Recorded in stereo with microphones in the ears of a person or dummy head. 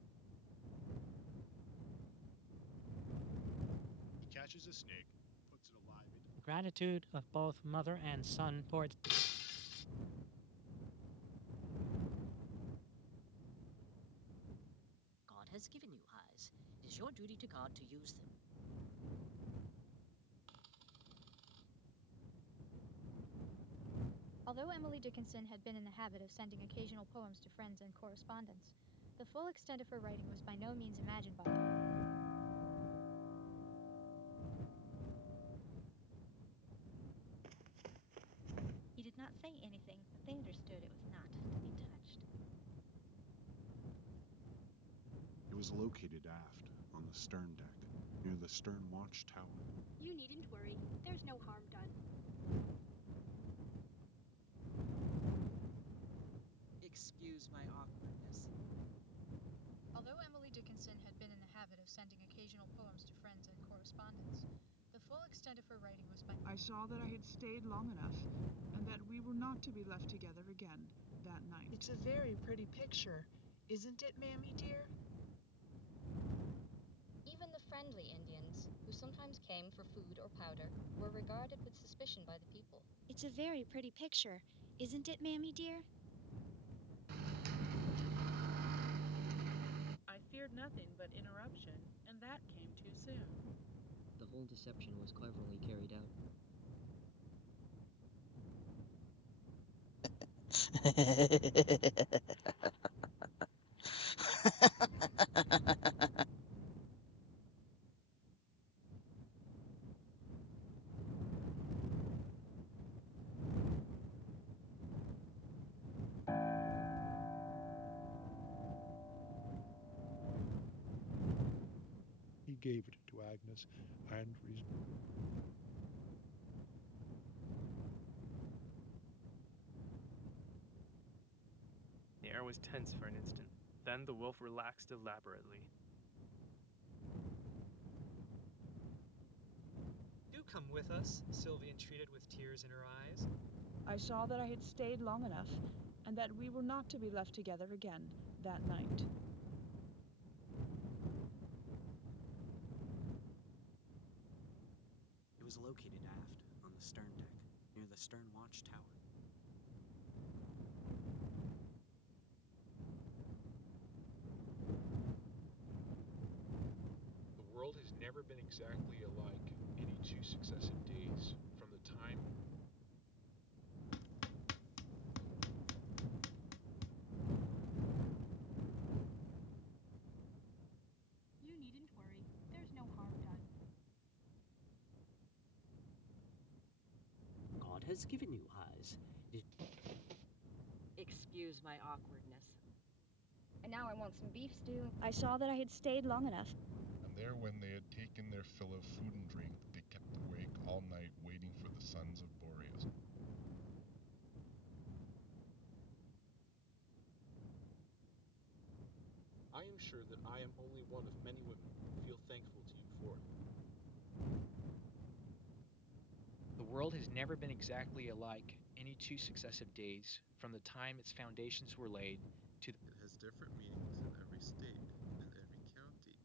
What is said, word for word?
He catches a snake, puts it alive. The gratitude of both mother and son towards God has given you eyes. It is your duty to God to use them. Although Emily Dickinson had been in the habit of sending occasional poems to friends and correspondents, the full extent of her writing was by no means imagined by her. He did not say anything, but they understood it was not to be touched. It was located aft, on the stern deck, near the stern watchtower. You needn't worry. There's no harm done. Excuse my awkwardness. Although Emily Dickinson had been in the habit of sending occasional poems to friends and correspondents, the full extent of her writing was by... I saw that I had stayed long enough, and that we were not to be left together again that night. It's a very pretty picture, isn't it, Mammy dear? Even the friendly Indians, who sometimes came for food or powder, were regarded with suspicion by the people. It's a very pretty picture, isn't it, Mammy dear? I feared nothing but interruption, and that came too soon. The whole deception was cleverly carried out. He gave it to Agnes and reason. The air was tense for an instant. Then the wolf relaxed elaborately. Do come with us, Sylvie entreated with tears in her eyes. I saw that I had stayed long enough, and that we were not to be left together again that night. It was located aft, on the stern deck, near the stern watchtower. The world has never been exactly alike any two successive days from the time... You needn't worry. There's no harm done. God has given you eyes. Did... Excuse my awkwardness. And now I want some beef stew. I saw that I had stayed long enough. And there, when they had taken their fill of food and drink, they kept awake all night waiting for the sons of Boreas. I am sure that I am only one of many women who feel thankful to you for it. The world has never been exactly alike any two successive days from the time its foundations were laid to the... It has different meanings in every state, in every county.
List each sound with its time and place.
4.2 s a man speaking: 45° left (ahead or behind); by 6.3 s 75° left (ahead or behind)
6.4 s a man speaking: 40° right (ahead or behind)
9.0 s breaking glass: 60° left (ahead or behind)
15.3 s a man speaking: 65° right (ahead or behind)
20.5 s a dropped coin: 65° right (ahead or behind)
24.5 s a woman speaking: 20° right (ahead or behind)
31.4 s a piano: 70° left (ahead or behind)
37.4 s running footsteps: 35° right (ahead or behind); by 38.8 s 55° right (ahead or behind)
39.0 s a woman speaking: centre (ahead or behind)
45.5 s a man speaking: 85° right
50.0 s a woman speaking: 15° left (ahead or behind)
56.8 s a woman speaking: 60° right (ahead or behind)
59.9 s a woman speaking: 85° right
66.5 s a woman speaking: 15° right (ahead or behind)
71.7 s a woman speaking: 75° left (ahead or behind)
77.3 s a woman speaking: 20° left (ahead or behind)
83.1 s a woman speaking: 30° right (ahead or behind)
87.1 s a microwave: 50° right (ahead or behind)
90.1 s a woman speaking: 15° left (ahead or behind)
94.2 s a man speaking: 35° right (ahead or behind)
100.0 s laughter: 30° left (ahead or behind)
116.3 s a piano: 15° left (ahead or behind)
122.5 s a man speaking: 40° left (ahead or behind)
132.2 s a man speaking: 10° right (ahead or behind)
140.3 s a man speaking: 85° right
143.9 s a woman speaking: 30° right (ahead or behind)
155.4 s a man speaking: 70° left (ahead or behind)
167.4 s a man speaking: 10° right (ahead or behind)
173.9 s hammering: 65° left (ahead or behind)
181.4 s a woman speaking: 5° left (ahead or behind)
187.6 s a man speaking: 50° left (ahead or behind)
189.5 s crumpling: 40° right (ahead or behind)
191.0 s a woman speaking: 10° right (ahead or behind)
193.6 s a woman speaking: 5° right (ahead or behind)
195.0 s a woman speaking: 30° right (ahead or behind)
197.0 s a man speaking: 50° right (ahead or behind)
209.5 s a man speaking: 20° right (ahead or behind)
216.6 s a man speaking: 5° left (ahead or behind)
222.9 s a man speaking: 80° right